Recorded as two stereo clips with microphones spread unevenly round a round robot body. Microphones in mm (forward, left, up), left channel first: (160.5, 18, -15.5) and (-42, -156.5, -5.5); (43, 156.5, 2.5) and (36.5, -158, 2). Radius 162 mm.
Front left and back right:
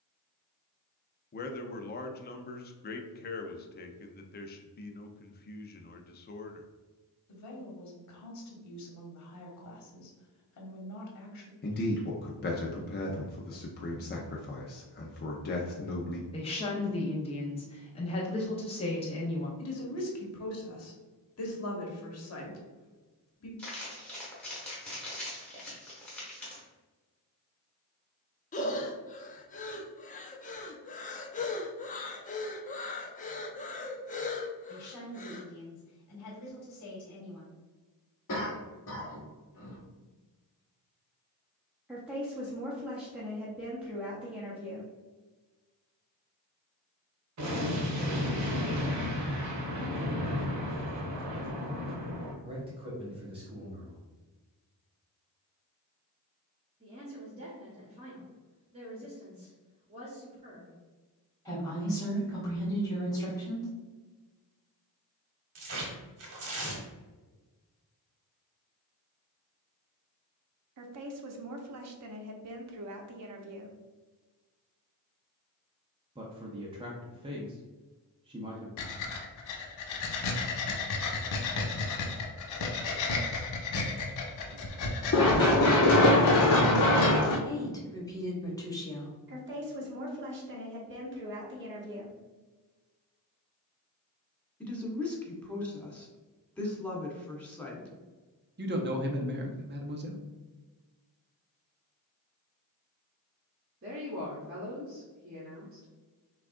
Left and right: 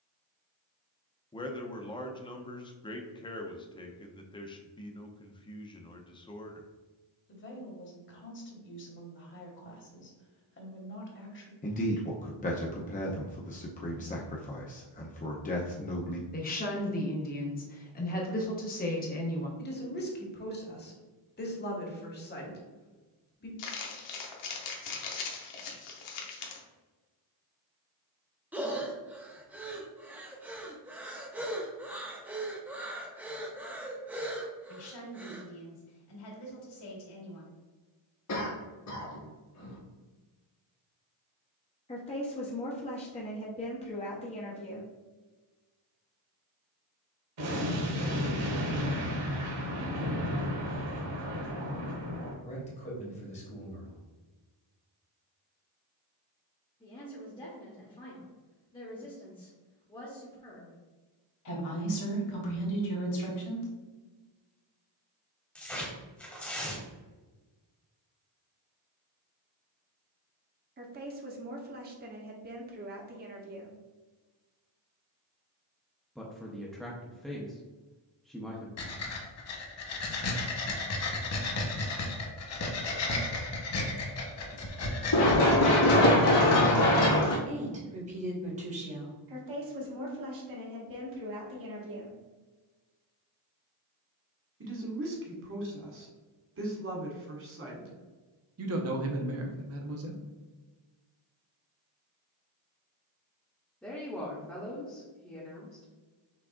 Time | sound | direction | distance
1.3 | a man speaking | 20° left | 0.5 m
7.3 | a woman speaking | 35° left | 1.4 m
11.6 | a man speaking | 40° left | 0.5 m
16.3 | a woman speaking | 75° left | 0.8 m
19.6 | a woman speaking | 35° left | 1.4 m
23.6 | crumpling | 130° left | 0.8 m
28.5 | breathing | 10° right | 0.7 m
34.7 | a woman speaking | 85° left | 2.0 m
38.3 | a cough | 70° left | 1.5 m
41.9 | a woman speaking | 135° left | 0.6 m
47.4 | an explosion | 110° right | 1.4 m
52.5 | a man speaking | 150° left | 1.1 m
56.8 | a woman speaking | 160° left | 0.9 m
61.5 | a woman speaking | 120° left | 1.5 m
65.5 | tearing paper | 175° left | 0.8 m
70.8 | a woman speaking | 150° right | 0.7 m
76.2 | a man speaking | 175° left | 0.5 m
78.8 | breathing | 50° left | 1.0 m
85.1 | running footsteps | 90° left | 2.0 m
87.5 | a woman speaking | 30° right | 1.5 m
89.3 | a woman speaking | 95° right | 1.5 m
94.6 | a woman speaking | 45° right | 1.7 m
98.6 | a man speaking | 105° right | 0.8 m
103.8 | a woman speaking | 170° left | 0.8 m